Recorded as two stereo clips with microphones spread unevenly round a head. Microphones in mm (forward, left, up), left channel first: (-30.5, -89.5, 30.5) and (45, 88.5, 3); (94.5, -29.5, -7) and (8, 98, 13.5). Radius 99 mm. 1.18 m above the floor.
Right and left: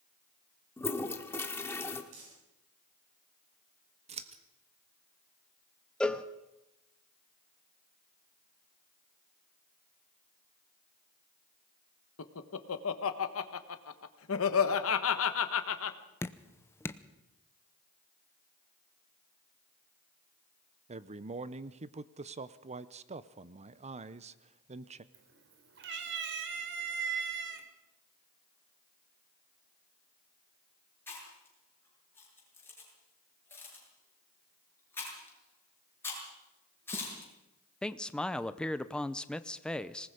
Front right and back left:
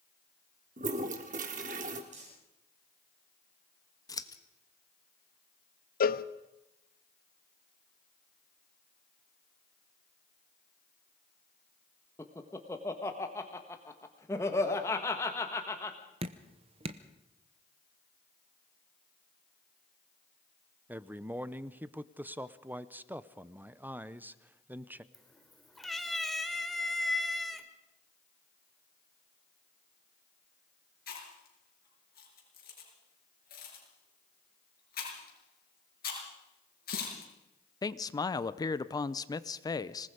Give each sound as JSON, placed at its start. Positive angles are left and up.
{"t": 0.8, "sound": "a toilet flushing", "azimuth_deg": 170, "distance_m": 1.6}
{"t": 2.1, "sound": "crumpling", "azimuth_deg": 85, "distance_m": 8.0}
{"t": 4.1, "sound": "scissors", "azimuth_deg": 10, "distance_m": 1.4}
{"t": 6.0, "sound": "a cowbell", "azimuth_deg": -30, "distance_m": 0.8}
{"t": 12.2, "sound": "laughter", "azimuth_deg": -130, "distance_m": 1.5}
{"t": 16.2, "sound": "dripping", "azimuth_deg": 165, "distance_m": 0.7}
{"t": 20.9, "sound": "a man speaking", "azimuth_deg": 40, "distance_m": 0.7}
{"t": 25.1, "sound": "a cat meowing", "azimuth_deg": 35, "distance_m": 1.9}
{"t": 31.1, "sound": "chewing", "azimuth_deg": -35, "distance_m": 7.0}
{"t": 37.8, "sound": "a man speaking", "azimuth_deg": -20, "distance_m": 0.8}